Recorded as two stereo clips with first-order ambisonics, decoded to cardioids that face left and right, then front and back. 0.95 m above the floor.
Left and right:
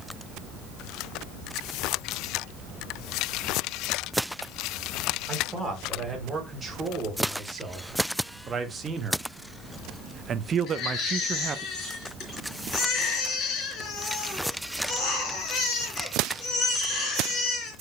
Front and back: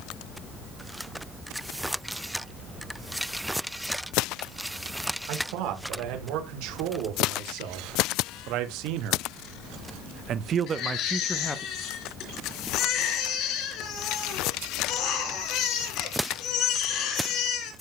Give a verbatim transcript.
I thought that I had more control over myself, but I have seen her, and feel that my future happiness.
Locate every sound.
5.3 s a man speaking: 165° right, 3.5 m; by 11.7 s 35° right, 0.7 m
10.7 s a baby crying: 40° left, 5 m